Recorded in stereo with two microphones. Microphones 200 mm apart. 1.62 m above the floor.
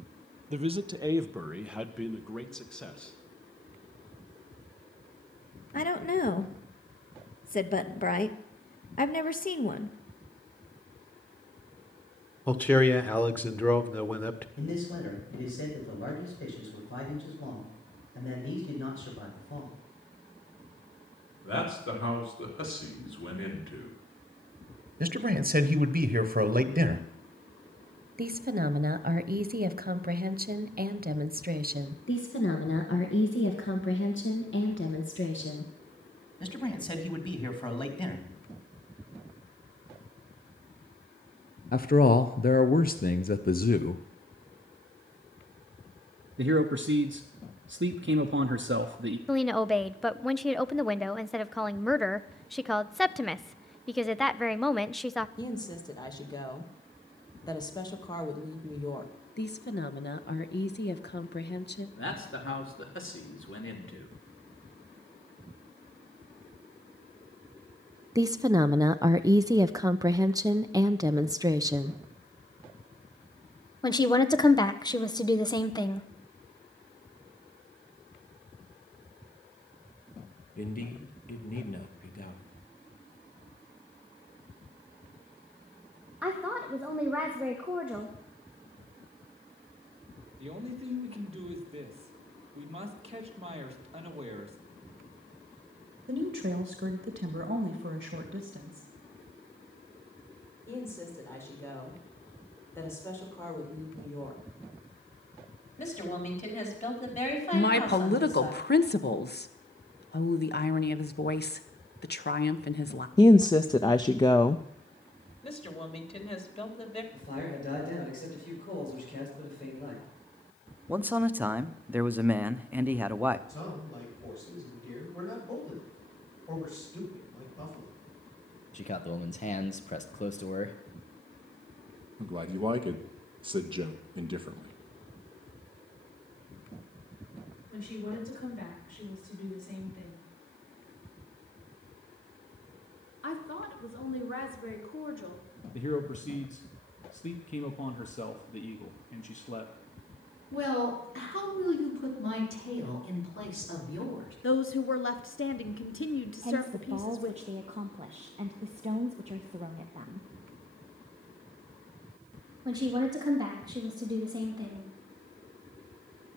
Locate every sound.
0.5 s a man speaking: 40° right (ahead or behind), 0.6 m; by 3.2 s 5° left (ahead or behind), 2 m
5.7 s a woman speaking: 45° left (ahead or behind), 1.0 m
12.5 s a man speaking: 10° left (ahead or behind), 1.3 m
14.6 s a man speaking: 85° left, 6.5 m
21.4 s a man speaking: 85° left, 4.5 m
25.0 s a man speaking: 45° right (ahead or behind), 0.9 m
28.2 s a woman speaking: 50° right (ahead or behind), 1.0 m
32.1 s a woman speaking: 70° left (ahead or behind), 1.8 m
36.4 s a man speaking: 25° left (ahead or behind), 3 m
41.7 s a man speaking: 45° left (ahead or behind), 0.7 m
46.4 s a man speaking: 65° right (ahead or behind), 0.8 m
49.3 s a woman speaking: centre (ahead or behind), 0.6 m
55.4 s a woman speaking: 20° left (ahead or behind), 2 m
59.4 s a woman speaking: 55° left (ahead or behind), 1.1 m
62.0 s a man speaking: 85° left, 3.5 m
68.2 s a woman speaking: 20° right (ahead or behind), 0.6 m
73.8 s a woman speaking: 20° left (ahead or behind), 1.1 m
80.6 s a man speaking: 45° left (ahead or behind), 2 m
86.2 s a woman speaking: 5° right (ahead or behind), 2.0 m
90.4 s a man speaking: 30° right (ahead or behind), 2.5 m
96.1 s a woman speaking: 55° right (ahead or behind), 2 m
100.7 s a woman speaking: 10° left (ahead or behind), 6 m
105.8 s a woman speaking: 35° left (ahead or behind), 5 m
107.5 s a woman speaking: 55° left (ahead or behind), 1.2 m
113.2 s a woman speaking: 20° left (ahead or behind), 0.6 m
115.4 s a woman speaking: 30° left (ahead or behind), 3 m
117.1 s a man speaking: 45° left (ahead or behind), 8.5 m
120.9 s a man speaking: 10° right (ahead or behind), 0.8 m
123.5 s a man speaking: 15° left (ahead or behind), 9.5 m
128.7 s a man speaking: 35° left (ahead or behind), 1.1 m
132.2 s a man speaking: 25° right (ahead or behind), 1.5 m
137.7 s a woman speaking: 45° left (ahead or behind), 8 m
143.2 s a woman speaking: 80° left, 3.5 m
145.7 s a man speaking: 35° left (ahead or behind), 1.2 m
150.5 s a woman speaking: 85° left, 5 m
154.4 s a woman speaking: 85° left, 0.8 m
156.4 s a woman speaking: 35° right (ahead or behind), 1.1 m
162.7 s a woman speaking: 20° right (ahead or behind), 3 m